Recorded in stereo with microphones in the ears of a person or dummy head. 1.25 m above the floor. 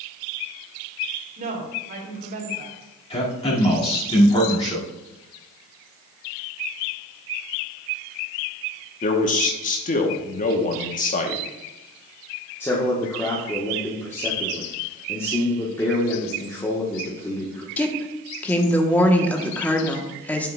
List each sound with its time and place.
1.4 s a woman speaking: 50° right (ahead or behind), 3 m
3.1 s a man speaking: 30° left (ahead or behind), 2.5 m
9.0 s a man speaking: 35° left (ahead or behind), 1.2 m
12.6 s a man speaking: 10° left (ahead or behind), 1.3 m
17.8 s a woman speaking: 10° left (ahead or behind), 1.2 m